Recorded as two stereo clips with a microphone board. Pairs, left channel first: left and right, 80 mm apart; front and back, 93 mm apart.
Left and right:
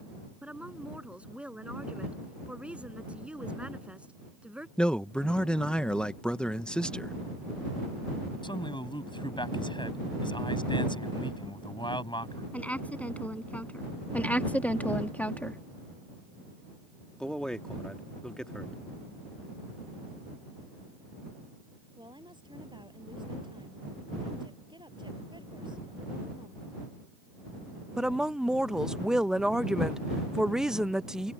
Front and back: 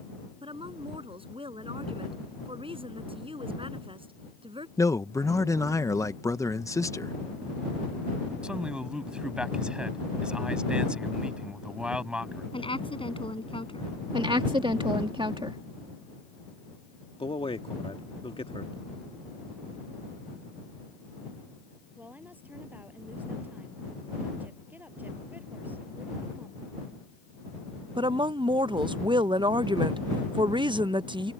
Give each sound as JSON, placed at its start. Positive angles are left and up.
{"t": 0.4, "sound": "a woman speaking", "azimuth_deg": -165}
{"t": 4.8, "sound": "a man speaking", "azimuth_deg": 20}
{"t": 8.4, "sound": "a man speaking", "azimuth_deg": 100}
{"t": 12.5, "sound": "a woman speaking", "azimuth_deg": 15}
{"t": 14.1, "sound": "a woman speaking", "azimuth_deg": 160}
{"t": 17.2, "sound": "a man speaking", "azimuth_deg": 10}
{"t": 22.0, "sound": "a woman speaking", "azimuth_deg": -110}
{"t": 28.0, "sound": "a woman speaking", "azimuth_deg": -170}